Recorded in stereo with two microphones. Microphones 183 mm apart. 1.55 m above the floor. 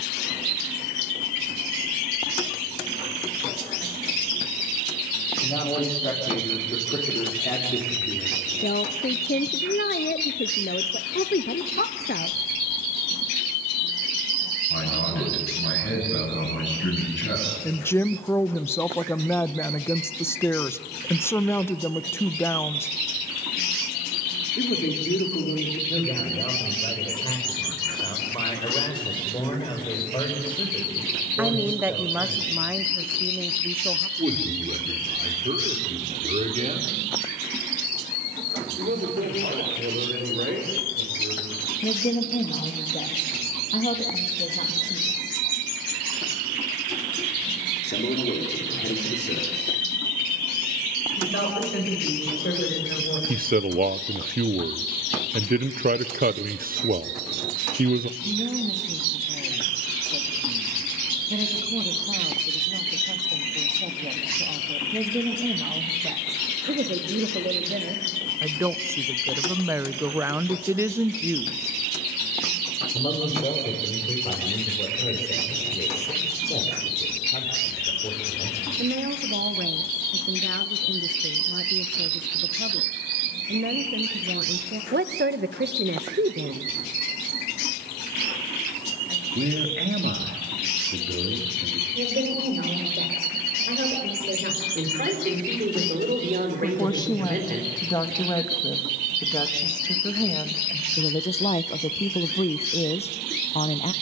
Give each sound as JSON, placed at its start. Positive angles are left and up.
{"t": 5.4, "sound": "a man speaking", "side_deg": 40, "distance_m": 4.5}
{"t": 8.6, "sound": "a woman speaking", "side_deg": 60, "distance_m": 0.6}
{"t": 14.7, "sound": "a man speaking", "side_deg": 85, "distance_m": 9.5}
{"t": 17.6, "sound": "a woman speaking", "side_deg": 15, "distance_m": 0.8}
{"t": 24.6, "sound": "a woman speaking", "side_deg": 70, "distance_m": 3.0}
{"t": 25.9, "sound": "a man speaking", "side_deg": 25, "distance_m": 6.0}
{"t": 31.4, "sound": "a woman speaking", "side_deg": -10, "distance_m": 0.7}
{"t": 34.2, "sound": "a man speaking", "side_deg": -40, "distance_m": 4.0}
{"t": 38.8, "sound": "a man speaking", "side_deg": -75, "distance_m": 5.5}
{"t": 41.8, "sound": "a woman speaking", "side_deg": 40, "distance_m": 3.0}
{"t": 47.8, "sound": "a man speaking", "side_deg": 70, "distance_m": 4.0}
{"t": 51.2, "sound": "a woman speaking", "side_deg": 85, "distance_m": 7.5}
{"t": 53.3, "sound": "a man speaking", "side_deg": -50, "distance_m": 0.7}
{"t": 58.2, "sound": "a woman speaking", "side_deg": -40, "distance_m": 2.5}
{"t": 64.9, "sound": "a woman speaking", "side_deg": -20, "distance_m": 2.0}
{"t": 66.7, "sound": "a woman speaking", "side_deg": -55, "distance_m": 2.5}
{"t": 68.4, "sound": "a woman speaking", "side_deg": -15, "distance_m": 0.8}
{"t": 72.9, "sound": "a man speaking", "side_deg": 40, "distance_m": 5.5}
{"t": 78.8, "sound": "a woman speaking", "side_deg": -75, "distance_m": 1.1}
{"t": 84.9, "sound": "a woman speaking", "side_deg": -70, "distance_m": 1.2}
{"t": 89.3, "sound": "a man speaking", "side_deg": -65, "distance_m": 2.5}
{"t": 92.0, "sound": "a woman speaking", "side_deg": -65, "distance_m": 5.5}
{"t": 94.8, "sound": "a man speaking", "side_deg": -50, "distance_m": 5.0}
{"t": 96.6, "sound": "a woman speaking", "side_deg": 20, "distance_m": 2.0}
{"t": 101.0, "sound": "a woman speaking", "side_deg": 35, "distance_m": 0.6}